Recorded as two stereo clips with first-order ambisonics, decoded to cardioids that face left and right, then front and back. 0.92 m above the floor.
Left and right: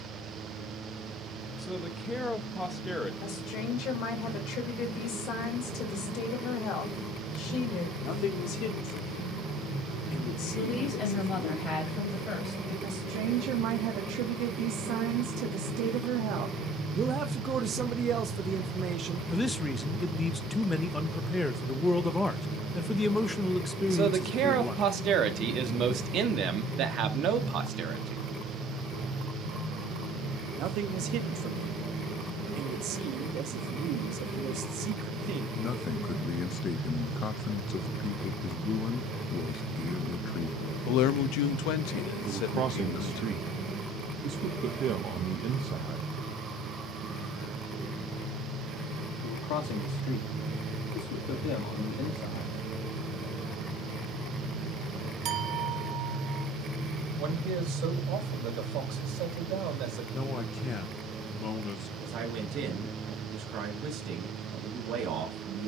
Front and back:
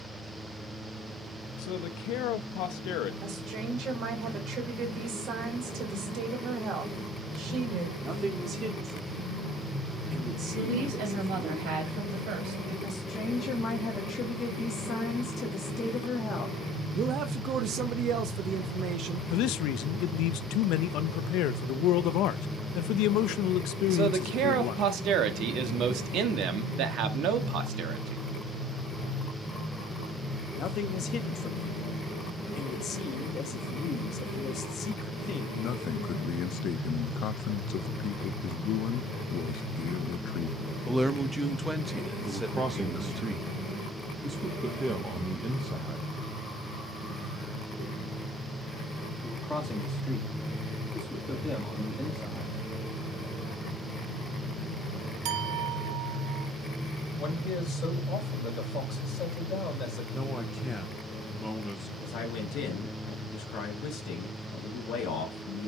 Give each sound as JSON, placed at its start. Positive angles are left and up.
{"t": 1.6, "sound": "a man speaking", "azimuth_deg": 5, "distance_m": 0.8}
{"t": 3.2, "sound": "a woman speaking", "azimuth_deg": 130, "distance_m": 4.0}
{"t": 8.0, "sound": "a man speaking", "azimuth_deg": 115, "distance_m": 2.5}
{"t": 10.5, "sound": "a woman speaking", "azimuth_deg": 150, "distance_m": 4.0}
{"t": 12.8, "sound": "a woman speaking", "azimuth_deg": -65, "distance_m": 1.2}
{"t": 16.9, "sound": "a man speaking", "azimuth_deg": -145, "distance_m": 0.7}
{"t": 19.3, "sound": "a man speaking", "azimuth_deg": 10, "distance_m": 0.6}
{"t": 23.9, "sound": "a man speaking", "azimuth_deg": -140, "distance_m": 1.3}
{"t": 30.5, "sound": "a man speaking", "azimuth_deg": -55, "distance_m": 1.2}
{"t": 35.5, "sound": "a man speaking", "azimuth_deg": 35, "distance_m": 0.5}
{"t": 40.9, "sound": "a man speaking", "azimuth_deg": 95, "distance_m": 0.6}
{"t": 42.2, "sound": "a man speaking", "azimuth_deg": -115, "distance_m": 0.8}
{"t": 49.2, "sound": "a man speaking", "azimuth_deg": 95, "distance_m": 1.4}
{"t": 55.2, "sound": "a clink", "azimuth_deg": -145, "distance_m": 1.5}
{"t": 57.2, "sound": "a man speaking", "azimuth_deg": -65, "distance_m": 3.5}
{"t": 60.1, "sound": "a man speaking", "azimuth_deg": 90, "distance_m": 0.8}
{"t": 62.0, "sound": "a man speaking", "azimuth_deg": -40, "distance_m": 3.0}